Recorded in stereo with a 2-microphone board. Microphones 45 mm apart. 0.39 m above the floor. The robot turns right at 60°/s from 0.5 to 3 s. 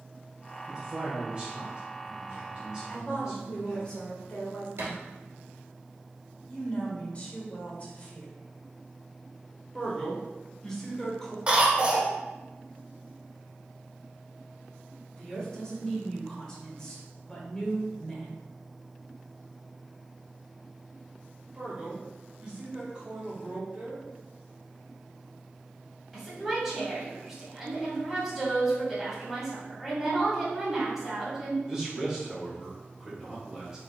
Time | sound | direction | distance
0.7 | a man speaking | 165° right | 1.5 m
2.9 | a woman speaking | 25° left (ahead or behind) | 1.5 m
4.8 | a thud | 75° right (ahead or behind) | 1.8 m
6.5 | a woman speaking | 35° left (ahead or behind) | 1.6 m
9.7 | a man speaking | 15° left (ahead or behind) | 1.1 m
11.5 | a cough | 25° right (ahead or behind) | 1.0 m
15.1 | a woman speaking | 20° left (ahead or behind) | 1.1 m
21.5 | a man speaking | 25° right (ahead or behind) | 1.8 m
26.1 | a woman speaking | 5° right (ahead or behind) | 2.0 m
31.7 | a man speaking | 15° right (ahead or behind) | 1.4 m